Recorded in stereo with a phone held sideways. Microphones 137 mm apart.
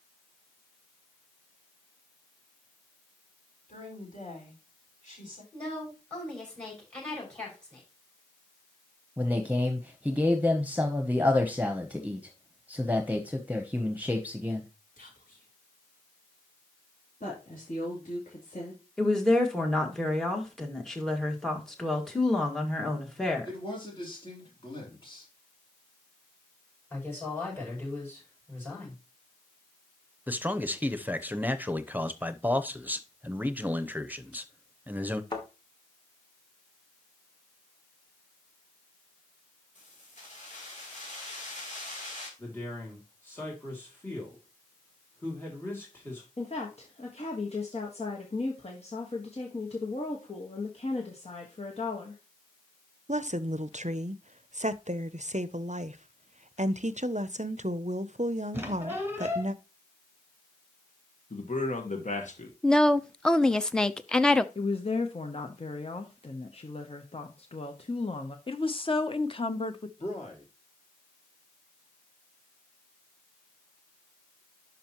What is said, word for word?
During the day, she said, "No, only a snake, and I don't care for snakes." When they came, he gave them some of the other salad to eat, so that they took their human shapes again. But, as the old Duke had said, it was therefore not very often that she let her thoughts dwell too long on her own affair. It was a distinct glimpse. I guess all I better do is resign. The strongest heat effects are naturally caused by bosses and regional intrusions, and the zone... The daring Cypress Field, who had risked his... In fact, a cabbie just outside of New Place offered to take me to the whirlpool on the Canada side for a dollar. Blessed little tree, set there to save a life, and teach a lesson to a willful young heart that never... The bird on the basket. No, only a snake, and I don't... It was therefore not very often that she let her thoughts dwell too long. It was so encumbered with... Bride.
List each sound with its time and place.
3.7 s a woman speaking: 75° left (ahead or behind), 5 m
5.5 s a woman speaking: 5° left (ahead or behind), 6 m
9.2 s a man speaking: 10° right (ahead or behind), 0.8 m
15.0 s whispering: 85° left, 2.5 m
17.2 s a woman speaking: 80° left, 3 m
19.0 s a woman speaking: 5° left (ahead or behind), 2.0 m
23.4 s a man speaking: 40° left (ahead or behind), 3.5 m
26.9 s a woman speaking: 15° left (ahead or behind), 6.5 m
30.3 s a man speaking: 15° right (ahead or behind), 0.7 m
35.3 s a thud: 30° left (ahead or behind), 2.0 m
39.8 s keys jangling: 60° left (ahead or behind), 3.5 m
42.4 s a man speaking: 15° left (ahead or behind), 2.5 m
46.4 s a woman speaking: 50° left (ahead or behind), 1.4 m
53.1 s a woman speaking: 60° right (ahead or behind), 0.5 m
58.5 s a squeak: 15° right (ahead or behind), 1.9 m
61.3 s a man speaking: 65° left (ahead or behind), 1.3 m
62.6 s a woman speaking: 5° left (ahead or behind), 0.5 m
64.5 s a woman speaking: 45° left (ahead or behind), 0.8 m
68.5 s a woman speaking: 40° left (ahead or behind), 0.7 m
70.0 s a man speaking: 55° left (ahead or behind), 2.5 m